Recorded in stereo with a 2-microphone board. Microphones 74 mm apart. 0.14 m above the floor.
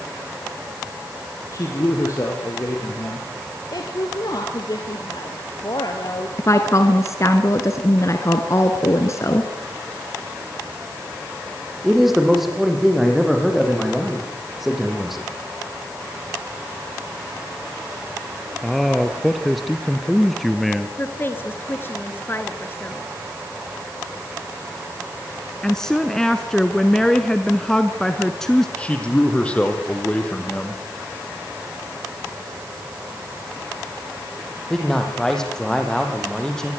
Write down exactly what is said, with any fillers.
She drew herself away from him. It was not as if he had quarreled. If I call him a scoundrel, it doesn't mean that I called all Poland so. It is the most sporting thing I have ever heard of in my life, said young Rosie. Ah, what has decomposed you, ma'am? Her face was twitching in spite of herself. And soon after, when Mary had been hugged by her two, she drew herself away from him. Did not Christ drive out the money changers?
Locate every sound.
1.5 s a man speaking: 45° left (ahead or behind), 4.5 m
3.7 s a woman speaking: 60° left (ahead or behind), 2.5 m
6.4 s a woman speaking: 45° left (ahead or behind), 1.7 m
11.8 s a man speaking: 5° right (ahead or behind), 6 m
18.6 s a man speaking: centre (ahead or behind), 1.9 m
21.0 s a woman speaking: 30° left (ahead or behind), 2.5 m
25.6 s a woman speaking: 10° left (ahead or behind), 1.2 m
28.8 s a man speaking: 15° left (ahead or behind), 4 m
34.7 s a man speaking: 10° left (ahead or behind), 6 m